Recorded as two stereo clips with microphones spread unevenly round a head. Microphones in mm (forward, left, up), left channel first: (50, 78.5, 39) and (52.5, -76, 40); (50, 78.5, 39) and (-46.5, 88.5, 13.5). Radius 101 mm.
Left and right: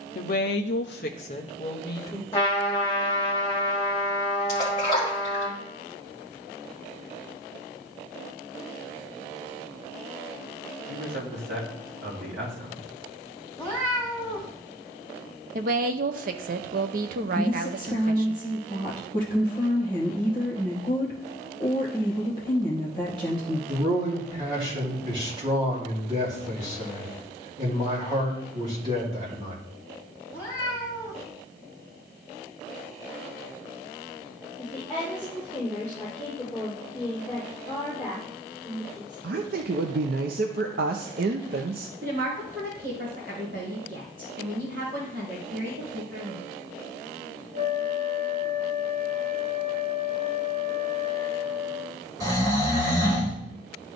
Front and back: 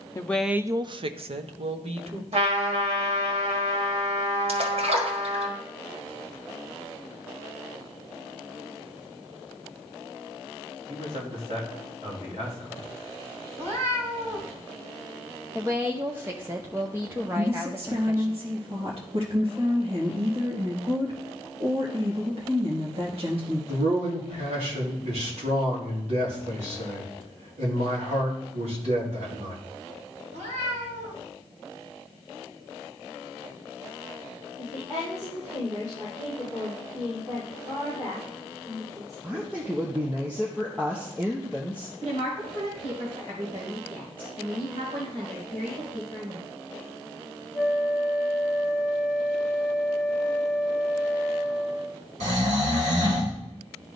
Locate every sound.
0.1 s a woman speaking: 50° left, 0.6 m; by 2.2 s 165° left, 1.6 m
2.3 s a trumpet: 170° left, 2.5 m
4.5 s a splash: 165° left, 2 m
10.9 s a man speaking: 120° right, 2.5 m
13.6 s a cat meowing: 175° right, 3.5 m
15.6 s a woman speaking: 100° right, 0.6 m
17.4 s a woman speaking: 155° right, 1.9 m
23.7 s a man speaking: 160° right, 3 m
30.3 s a cat meowing: 155° right, 3.5 m
34.6 s a woman speaking: 155° right, 5 m
39.2 s a woman speaking: 95° right, 0.5 m
42.0 s a woman speaking: 135° right, 2 m
47.5 s a flute: 60° right, 0.8 m
52.2 s snoring: 160° right, 1.7 m